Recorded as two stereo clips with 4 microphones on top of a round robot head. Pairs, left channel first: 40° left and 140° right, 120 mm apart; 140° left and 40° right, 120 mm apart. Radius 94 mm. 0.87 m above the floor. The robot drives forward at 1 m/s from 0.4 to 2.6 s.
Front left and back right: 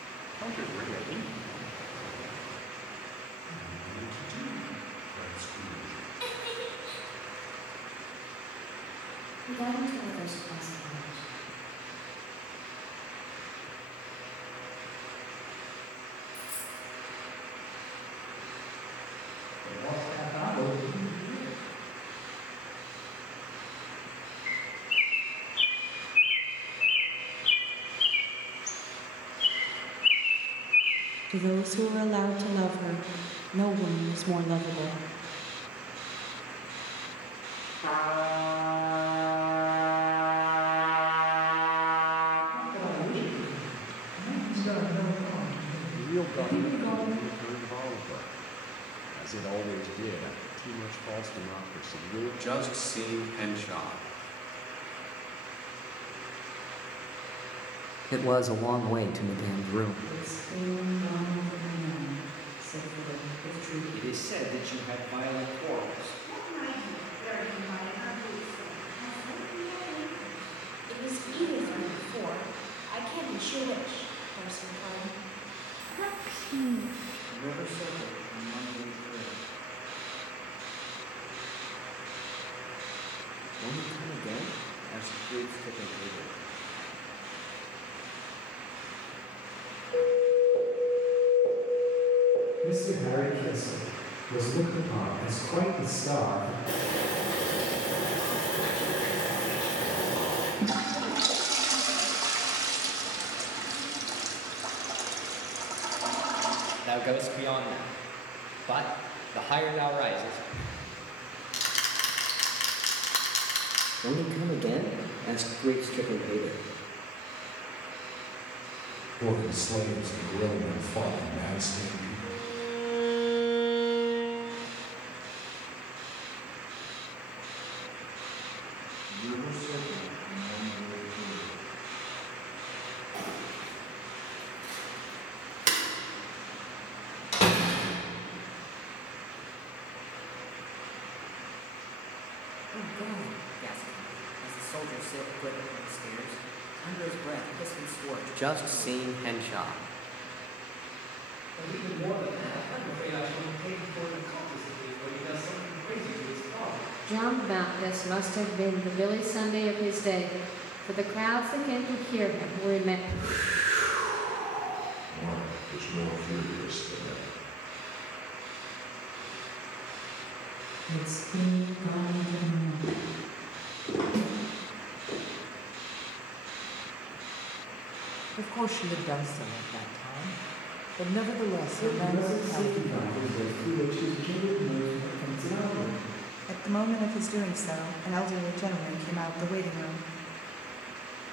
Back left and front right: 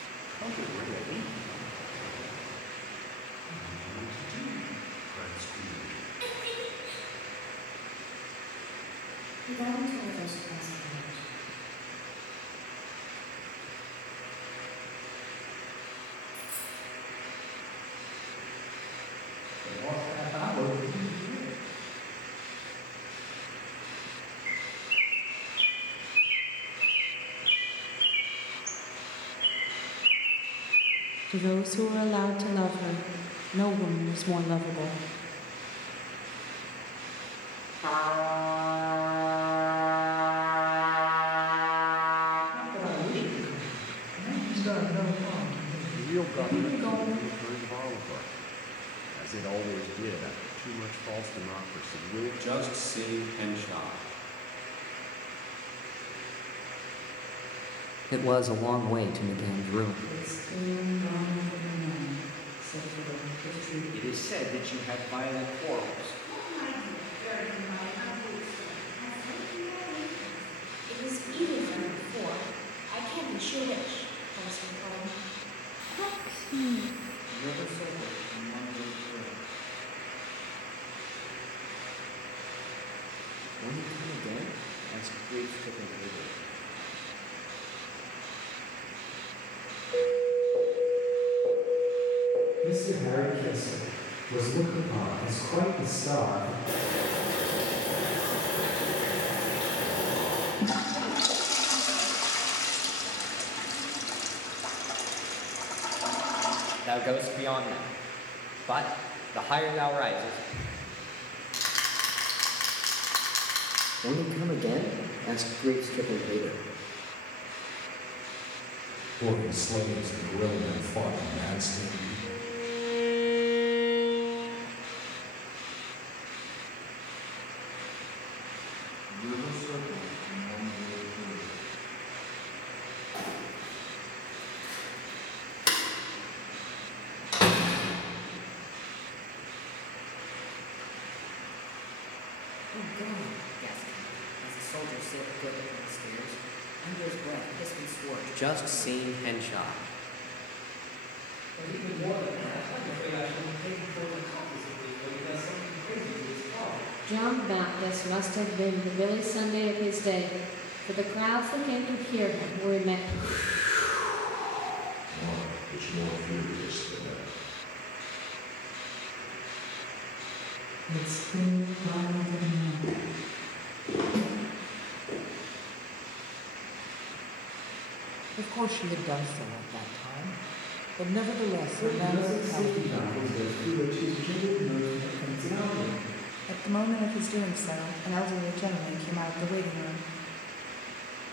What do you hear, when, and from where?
0.2 s a man speaking: 30° right, 1.3 m; by 2.3 s 155° right, 1.5 m
3.5 s a man speaking: 140° right, 2.5 m
6.2 s a giggle: 20° right, 1.4 m
9.5 s a woman speaking: 105° left, 3.5 m
16.3 s a dropped coin: 40° left, 2 m
19.6 s a man speaking: 20° left, 1.5 m
24.5 s a bird: 30° left, 0.6 m
31.3 s a woman speaking: 170° right, 0.8 m
37.8 s a trumpet: 75° left, 1.1 m
42.5 s a woman speaking: 40° left, 2.5 m
46.0 s a man speaking: 80° left, 0.6 m
52.4 s a man speaking: 45° right, 1.3 m
58.1 s a man speaking: 95° left, 0.6 m
60.0 s a woman speaking: 150° left, 4 m
63.9 s a man speaking: 140° right, 1.7 m
66.2 s a woman speaking: 110° left, 2.5 m
70.9 s a woman speaking: 80° right, 1.5 m
75.8 s a child speaking: 165° right, 0.5 m
77.3 s a man speaking: 150° left, 1.6 m
83.6 s a man speaking: 30° right, 0.8 m
89.9 s an alarm: 45° left, 2.5 m
92.6 s a man speaking: 90° left, 2.5 m
96.7 s boiling: 90° left, 4 m
100.6 s a toilet flushing: straight behind, 0.9 m
106.9 s a man speaking: 120° right, 0.9 m
110.5 s ticking: 70° left, 0.6 m
114.0 s a man speaking: 100° right, 1.3 m
119.2 s a man speaking: 90° left, 2 m
122.2 s a violin: 105° left, 0.7 m
129.1 s a man speaking: 160° right, 4 m
133.1 s crumpling: 165° right, 2.5 m
137.3 s a door slam: 80° left, 1.9 m
142.7 s a man speaking: 115° left, 1.3 m
148.4 s a man speaking: 145° left, 0.7 m
151.6 s a man speaking: 165° left, 4 m
157.1 s a woman speaking: 60° right, 0.9 m
163.1 s a whoosh: 175° right, 1.0 m
165.1 s a man speaking: 140° left, 3.5 m
170.9 s a woman speaking: 10° left, 3.5 m
172.8 s tapping: 90° left, 3 m
174.1 s a snare drum: 100° right, 1.7 m
178.4 s a woman speaking: 10° right, 0.7 m
181.8 s a man speaking: 65° left, 3 m
186.5 s a woman speaking: 100° left, 0.9 m